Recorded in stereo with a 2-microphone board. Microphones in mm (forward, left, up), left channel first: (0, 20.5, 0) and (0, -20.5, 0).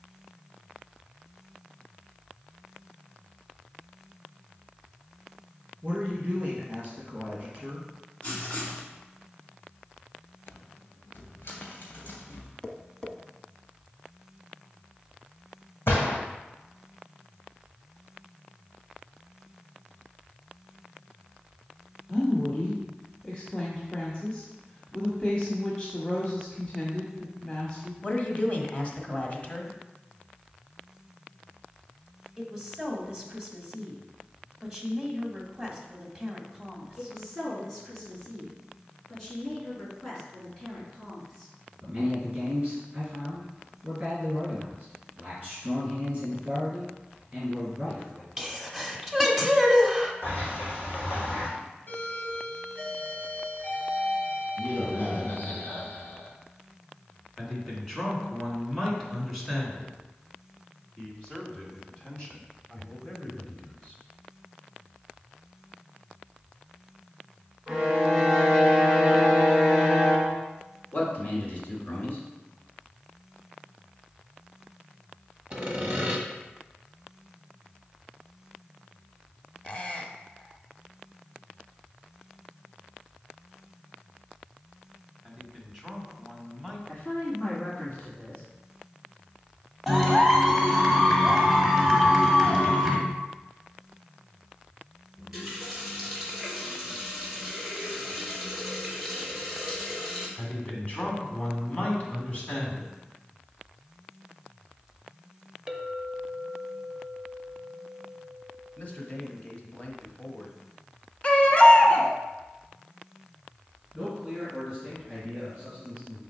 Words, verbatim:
What are you doing? Asked the coadjutor. "Dunwoodie!" exclaimed Francis, with a face in which the roses contended for What are mastery. you doing? Asked the coadjutor. It was so this Christmas Eve, but she made her request with apparent It calmness. was so this Christmas Eve, but she made her request with apparent calmness. But many of the games, I found, were badly organized, lacked strong hands in authority, and were rife with Had he been drunk, one might understand it. He observed it with attention. I hope everybody does. What? Demanded his two cronies. Had he been drunk, one might. I find my reference to this. Had he been drunk, one might understand it. Mister Damon gazed blankly forward. No clear or distinct idea of substance in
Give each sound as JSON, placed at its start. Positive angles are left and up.
{"t": 5.8, "sound": "a woman speaking", "side_deg": -40, "distance_m": 3.0}
{"t": 8.2, "sound": "writing", "side_deg": 25, "distance_m": 2.0}
{"t": 10.5, "sound": "a cupboard door", "side_deg": 55, "distance_m": 2.5}
{"t": 12.6, "sound": "tapping", "side_deg": 10, "distance_m": 0.8}
{"t": 15.9, "sound": "a gunshot", "side_deg": 60, "distance_m": 2.0}
{"t": 22.1, "sound": "a woman speaking", "side_deg": 20, "distance_m": 1.4}
{"t": 28.0, "sound": "a woman speaking", "side_deg": 35, "distance_m": 1.2}
{"t": 32.4, "sound": "a woman speaking", "side_deg": -15, "distance_m": 1.6}
{"t": 37.0, "sound": "a woman speaking", "side_deg": 5, "distance_m": 2.5}
{"t": 41.8, "sound": "a man speaking", "side_deg": -30, "distance_m": 3.5}
{"t": 48.4, "sound": "a sneeze", "side_deg": -10, "distance_m": 0.9}
{"t": 50.2, "sound": "a sliding door", "side_deg": 40, "distance_m": 3.5}
{"t": 51.9, "sound": "a doorbell", "side_deg": 45, "distance_m": 3.0}
{"t": 57.4, "sound": "a man speaking", "side_deg": 0, "distance_m": 2.5}
{"t": 61.0, "sound": "a man speaking", "side_deg": 15, "distance_m": 1.7}
{"t": 62.7, "sound": "a man speaking", "side_deg": 30, "distance_m": 1.6}
{"t": 67.7, "sound": "a violin", "side_deg": -15, "distance_m": 2.5}
{"t": 70.9, "sound": "a man speaking", "side_deg": 30, "distance_m": 2.5}
{"t": 75.5, "sound": "sawing", "side_deg": -30, "distance_m": 1.3}
{"t": 79.6, "sound": "a squeak", "side_deg": 30, "distance_m": 0.7}
{"t": 85.2, "sound": "a man speaking", "side_deg": -10, "distance_m": 1.4}
{"t": 86.9, "sound": "a man speaking", "side_deg": 25, "distance_m": 2.5}
{"t": 89.9, "sound": "a clap", "side_deg": -5, "distance_m": 1.4}
{"t": 95.2, "sound": "a running tap", "side_deg": -10, "distance_m": 2.5}
{"t": 100.4, "sound": "a man speaking", "side_deg": 30, "distance_m": 2.0}
{"t": 105.7, "sound": "a clink", "side_deg": -20, "distance_m": 0.6}
{"t": 108.8, "sound": "a man speaking", "side_deg": 35, "distance_m": 1.2}
{"t": 111.2, "sound": "a baby crying", "side_deg": 30, "distance_m": 0.9}
{"t": 113.9, "sound": "a man speaking", "side_deg": -25, "distance_m": 3.0}